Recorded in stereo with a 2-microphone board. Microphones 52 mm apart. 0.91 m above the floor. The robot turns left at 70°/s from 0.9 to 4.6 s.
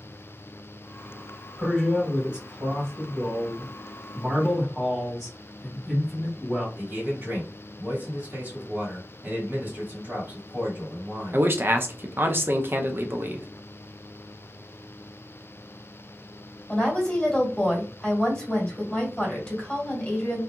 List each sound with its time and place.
1.6 s a man speaking: 30° left, 1.7 m; by 6.7 s straight behind, 1.7 m
6.8 s a man speaking: 40° right (ahead or behind), 1.9 m
11.3 s a man speaking: 45° right (ahead or behind), 0.5 m
16.7 s a woman speaking: 15° left (ahead or behind), 1.7 m